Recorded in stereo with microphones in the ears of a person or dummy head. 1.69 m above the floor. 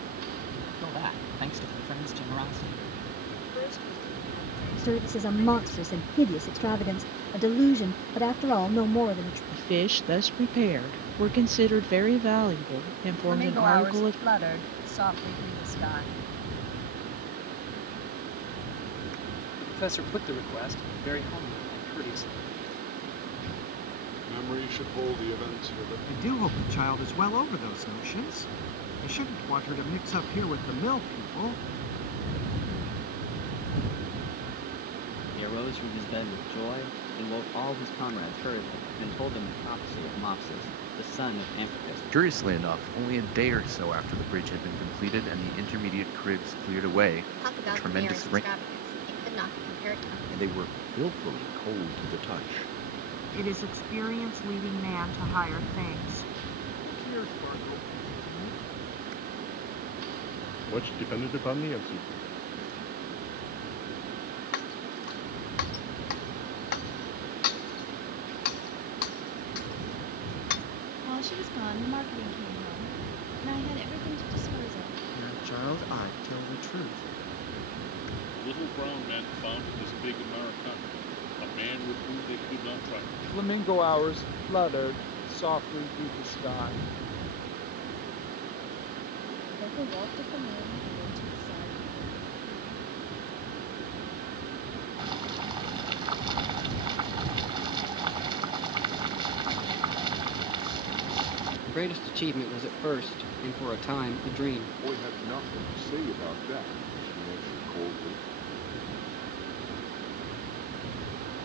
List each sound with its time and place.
0.8 s a man speaking: 30° right (ahead or behind)
3.2 s a woman speaking: 55° left (ahead or behind)
4.8 s a woman speaking: 15° left (ahead or behind)
9.5 s a woman speaking: 45° right (ahead or behind)
13.2 s a woman speaking: 55° right (ahead or behind)
19.6 s a man speaking: 20° left (ahead or behind)
24.3 s a man speaking: 35° right (ahead or behind)
26.1 s a man speaking: 45° left (ahead or behind)
35.4 s a man speaking: 35° left (ahead or behind)
42.1 s a man speaking: 55° right (ahead or behind)
47.4 s a woman speaking: 70° right (ahead or behind)
50.3 s a man speaking: 30° right (ahead or behind)
53.4 s a woman speaking: 10° right (ahead or behind)
56.8 s a man speaking: 75° left (ahead or behind)
60.7 s a man speaking: 15° left (ahead or behind)
64.5 s breaking glass: 60° left (ahead or behind)
71.0 s a woman speaking: 45° right (ahead or behind)
75.1 s a woman speaking: 85° left
78.3 s a man speaking: 40° left (ahead or behind)
83.2 s a woman speaking: 30° left (ahead or behind)
89.5 s a woman speaking: 45° right (ahead or behind)
95.0 s boiling: 30° right (ahead or behind)
101.7 s a man speaking: 5° left (ahead or behind)
104.8 s a man speaking: 20° right (ahead or behind)